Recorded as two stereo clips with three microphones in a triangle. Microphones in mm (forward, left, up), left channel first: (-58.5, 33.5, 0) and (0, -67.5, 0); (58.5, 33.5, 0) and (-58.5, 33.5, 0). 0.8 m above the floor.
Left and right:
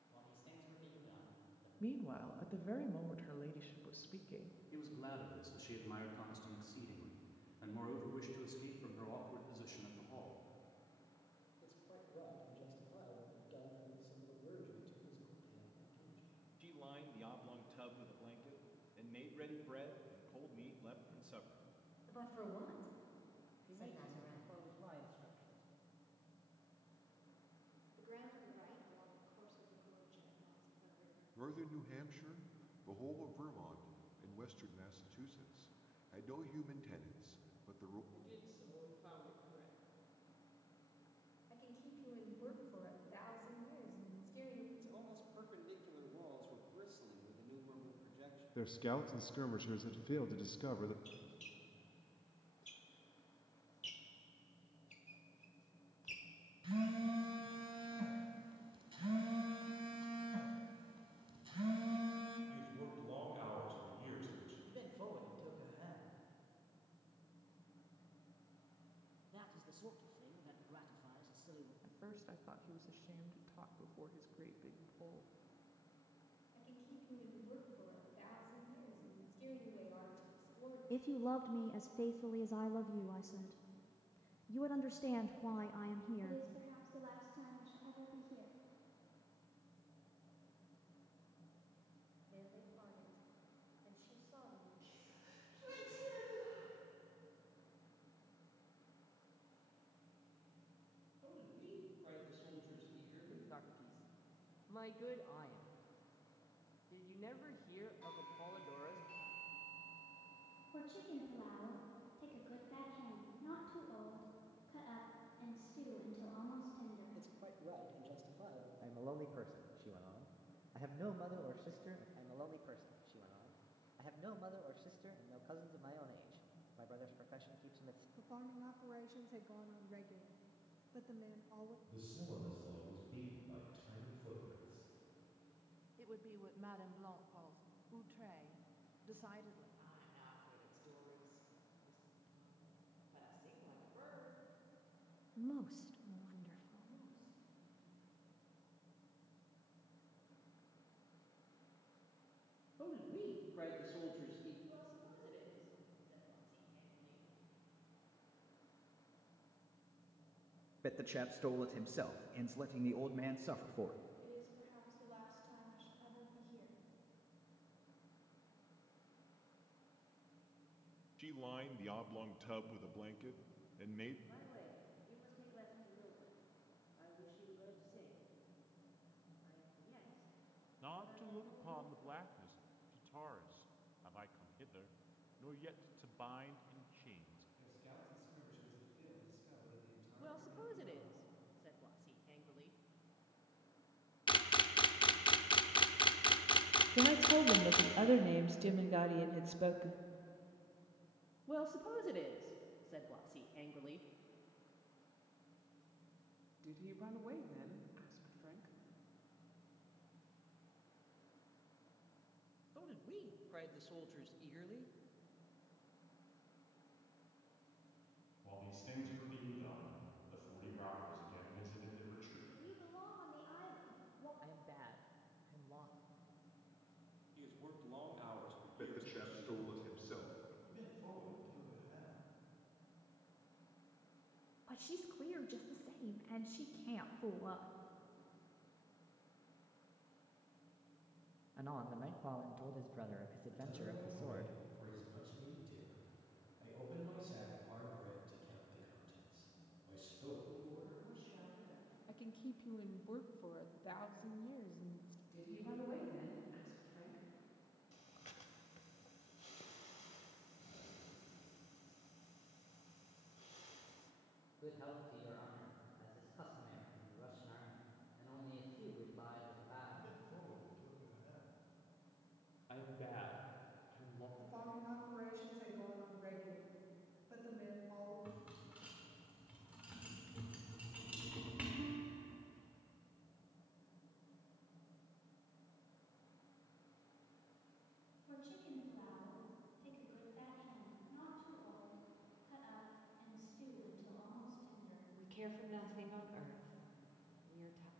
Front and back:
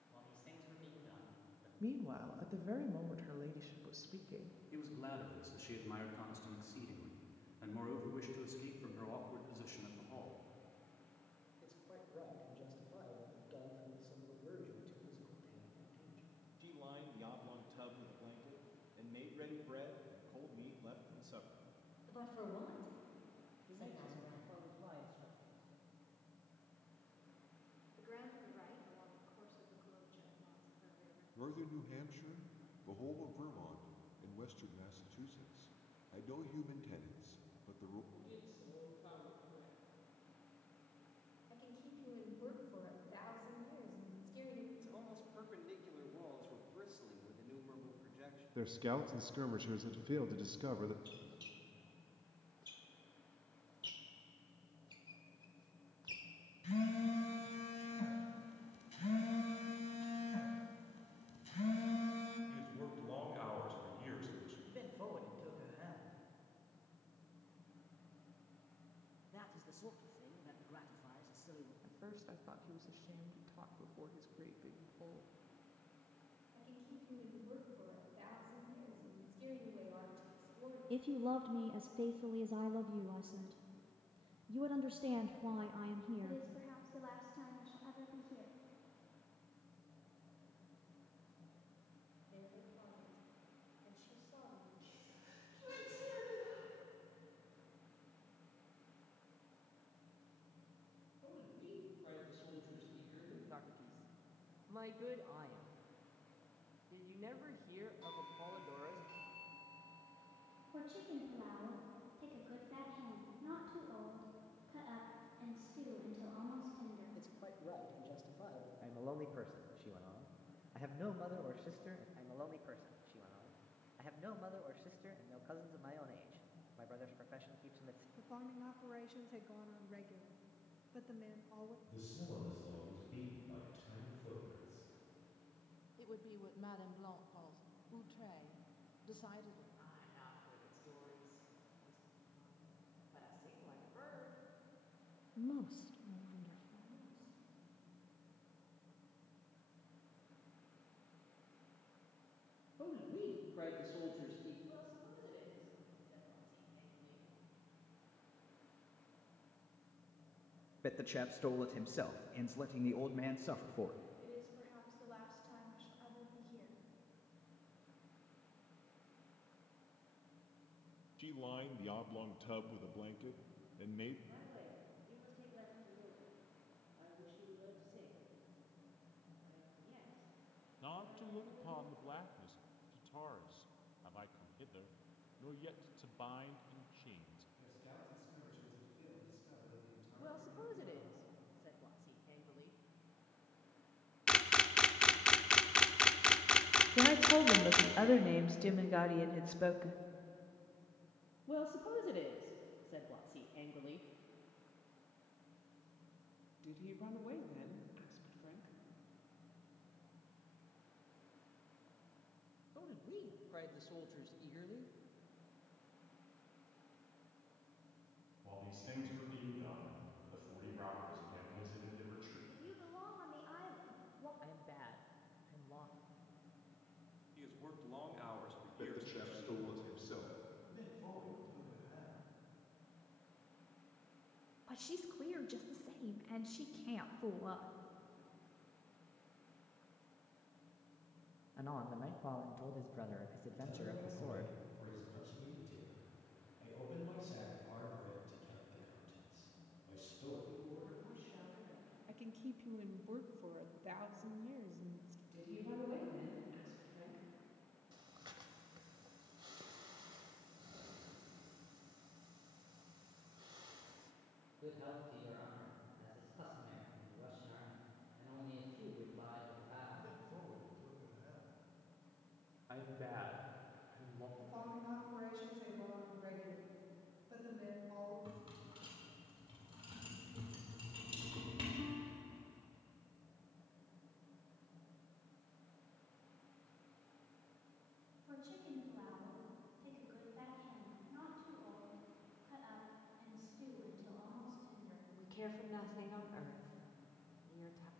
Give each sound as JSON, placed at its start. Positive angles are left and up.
{"t": 0.1, "sound": "a man speaking", "azimuth_deg": 75, "distance_m": 4.0}
{"t": 1.8, "sound": "a woman speaking", "azimuth_deg": 175, "distance_m": 1.0}
{"t": 4.7, "sound": "a man speaking", "azimuth_deg": 65, "distance_m": 2.0}
{"t": 11.6, "sound": "a man speaking", "azimuth_deg": 85, "distance_m": 3.0}
{"t": 16.6, "sound": "a man speaking", "azimuth_deg": -140, "distance_m": 1.4}
{"t": 22.1, "sound": "a woman speaking", "azimuth_deg": 50, "distance_m": 3.0}
{"t": 23.6, "sound": "a man speaking", "azimuth_deg": -135, "distance_m": 1.3}
{"t": 28.0, "sound": "a woman speaking", "azimuth_deg": -75, "distance_m": 3.0}
{"t": 31.4, "sound": "a man speaking", "azimuth_deg": 20, "distance_m": 1.0}
{"t": 38.1, "sound": "a woman speaking", "azimuth_deg": 25, "distance_m": 2.0}
{"t": 41.5, "sound": "a woman speaking", "azimuth_deg": 55, "distance_m": 3.0}
{"t": 44.7, "sound": "a man speaking", "azimuth_deg": -100, "distance_m": 1.9}
{"t": 48.5, "sound": "a man speaking", "azimuth_deg": 150, "distance_m": 0.6}
{"t": 51.0, "sound": "a squeak", "azimuth_deg": 125, "distance_m": 0.9}
{"t": 56.6, "sound": "a phone buzzing", "azimuth_deg": -20, "distance_m": 1.6}
{"t": 62.5, "sound": "a man speaking", "azimuth_deg": -85, "distance_m": 4.0}
{"t": 64.7, "sound": "a man speaking", "azimuth_deg": -105, "distance_m": 2.5}
{"t": 69.3, "sound": "a man speaking", "azimuth_deg": -55, "distance_m": 1.2}
{"t": 71.8, "sound": "a woman speaking", "azimuth_deg": -125, "distance_m": 0.9}
{"t": 76.5, "sound": "a woman speaking", "azimuth_deg": 145, "distance_m": 3.5}
{"t": 80.9, "sound": "a woman speaking", "azimuth_deg": 180, "distance_m": 0.5}
{"t": 86.2, "sound": "a woman speaking", "azimuth_deg": -80, "distance_m": 1.4}
{"t": 92.3, "sound": "a woman speaking", "azimuth_deg": 10, "distance_m": 3.0}
{"t": 94.8, "sound": "a sneeze", "azimuth_deg": -125, "distance_m": 6.5}
{"t": 101.2, "sound": "a woman speaking", "azimuth_deg": -30, "distance_m": 4.5}
{"t": 103.5, "sound": "a man speaking", "azimuth_deg": 150, "distance_m": 1.0}
{"t": 108.0, "sound": "a doorbell", "azimuth_deg": 40, "distance_m": 3.5}
{"t": 110.7, "sound": "a woman speaking", "azimuth_deg": 150, "distance_m": 2.0}
{"t": 117.2, "sound": "a man speaking", "azimuth_deg": -45, "distance_m": 1.5}
{"t": 118.8, "sound": "a man speaking", "azimuth_deg": -100, "distance_m": 0.7}
{"t": 122.2, "sound": "a man speaking", "azimuth_deg": -105, "distance_m": 0.9}
{"t": 128.2, "sound": "a woman speaking", "azimuth_deg": -100, "distance_m": 0.7}
{"t": 131.9, "sound": "a man speaking", "azimuth_deg": -15, "distance_m": 3.5}
{"t": 136.0, "sound": "a woman speaking", "azimuth_deg": 5, "distance_m": 0.7}
{"t": 139.8, "sound": "a woman speaking", "azimuth_deg": -70, "distance_m": 1.9}
{"t": 145.4, "sound": "a woman speaking", "azimuth_deg": 35, "distance_m": 0.7}
{"t": 146.8, "sound": "a woman speaking", "azimuth_deg": -140, "distance_m": 3.0}
{"t": 152.8, "sound": "a woman speaking", "azimuth_deg": 50, "distance_m": 1.8}
{"t": 154.7, "sound": "a woman speaking", "azimuth_deg": -50, "distance_m": 5.0}
{"t": 160.8, "sound": "a man speaking", "azimuth_deg": -35, "distance_m": 0.5}
{"t": 164.2, "sound": "a woman speaking", "azimuth_deg": -85, "distance_m": 3.5}
{"t": 171.2, "sound": "a man speaking", "azimuth_deg": 25, "distance_m": 0.6}
{"t": 174.3, "sound": "a woman speaking", "azimuth_deg": -175, "distance_m": 1.8}
{"t": 180.8, "sound": "a man speaking", "azimuth_deg": 10, "distance_m": 0.6}
{"t": 187.6, "sound": "a man speaking", "azimuth_deg": -35, "distance_m": 5.0}
{"t": 190.2, "sound": "a woman speaking", "azimuth_deg": 25, "distance_m": 0.7}
{"t": 194.3, "sound": "a camera shutter", "azimuth_deg": 80, "distance_m": 0.5}
{"t": 197.0, "sound": "a woman speaking", "azimuth_deg": -80, "distance_m": 0.9}
{"t": 201.5, "sound": "a woman speaking", "azimuth_deg": 35, "distance_m": 0.8}
{"t": 206.6, "sound": "a woman speaking", "azimuth_deg": 0, "distance_m": 1.2}
{"t": 212.8, "sound": "a woman speaking", "azimuth_deg": 30, "distance_m": 0.9}
{"t": 218.4, "sound": "a man speaking", "azimuth_deg": 135, "distance_m": 5.5}
{"t": 222.5, "sound": "a woman speaking", "azimuth_deg": 85, "distance_m": 1.7}
{"t": 224.4, "sound": "a man speaking", "azimuth_deg": -45, "distance_m": 0.8}
{"t": 227.4, "sound": "a man speaking", "azimuth_deg": -95, "distance_m": 2.0}
{"t": 228.8, "sound": "a man speaking", "azimuth_deg": 45, "distance_m": 2.0}
{"t": 230.7, "sound": "a man speaking", "azimuth_deg": -50, "distance_m": 4.5}
{"t": 234.7, "sound": "a woman speaking", "azimuth_deg": 80, "distance_m": 0.9}
{"t": 241.6, "sound": "a man speaking", "azimuth_deg": -10, "distance_m": 0.9}
{"t": 243.6, "sound": "a man speaking", "azimuth_deg": -15, "distance_m": 5.5}
{"t": 250.4, "sound": "a woman speaking", "azimuth_deg": -105, "distance_m": 6.5}
{"t": 252.1, "sound": "a woman speaking", "azimuth_deg": 165, "distance_m": 0.9}
{"t": 255.3, "sound": "a woman speaking", "azimuth_deg": -175, "distance_m": 6.5}
{"t": 257.9, "sound": "breathing", "azimuth_deg": 130, "distance_m": 1.0}
{"t": 264.6, "sound": "a man speaking", "azimuth_deg": 180, "distance_m": 2.0}
{"t": 269.9, "sound": "a man speaking", "azimuth_deg": 115, "distance_m": 2.5}
{"t": 272.7, "sound": "a man speaking", "azimuth_deg": 125, "distance_m": 2.5}
{"t": 274.4, "sound": "a woman speaking", "azimuth_deg": -130, "distance_m": 5.0}
{"t": 278.2, "sound": "a rattle", "azimuth_deg": -140, "distance_m": 3.0}
{"t": 281.8, "sound": "a guitar", "azimuth_deg": -105, "distance_m": 0.6}
{"t": 288.3, "sound": "a woman speaking", "azimuth_deg": 120, "distance_m": 5.5}
{"t": 295.2, "sound": "a woman speaking", "azimuth_deg": -55, "distance_m": 1.7}